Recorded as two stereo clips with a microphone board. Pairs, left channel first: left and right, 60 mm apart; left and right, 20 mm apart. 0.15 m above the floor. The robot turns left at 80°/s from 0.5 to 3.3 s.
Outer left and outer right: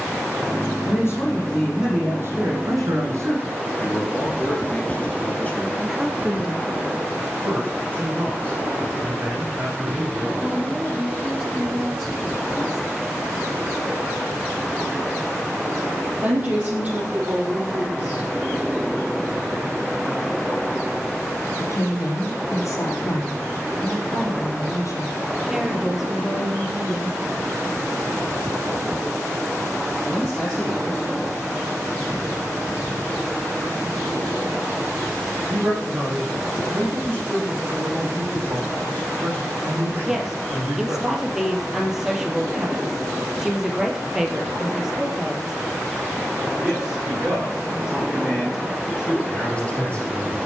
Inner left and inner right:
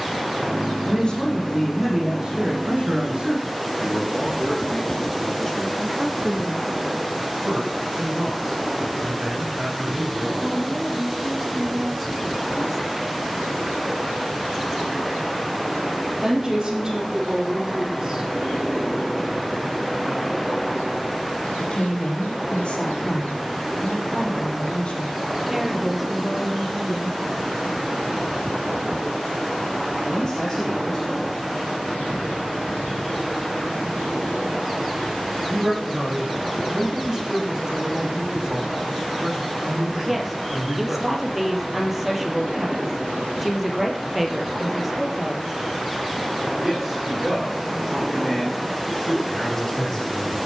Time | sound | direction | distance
0.9 | a man speaking | 65° left | 6 m
3.8 | a man speaking | 25° left (ahead or behind) | 4 m
5.8 | a woman speaking | 5° right (ahead or behind) | 1.7 m
7.2 | a man speaking | 35° right (ahead or behind) | 10 m
10.4 | a woman speaking | 15° right (ahead or behind) | 3 m
16.2 | a woman speaking | 25° right (ahead or behind) | 4.5 m
21.6 | a woman speaking | 55° left (ahead or behind) | 5 m
25.5 | a woman speaking | 5° right (ahead or behind) | 3.5 m
30.1 | a man speaking | 10° left (ahead or behind) | 3.5 m
35.5 | a man speaking | 30° right (ahead or behind) | 7.5 m
40.0 | a woman speaking | 5° right (ahead or behind) | 3 m
46.6 | a man speaking | 10° right (ahead or behind) | 8.5 m
49.2 | a man speaking | 20° left (ahead or behind) | 5.5 m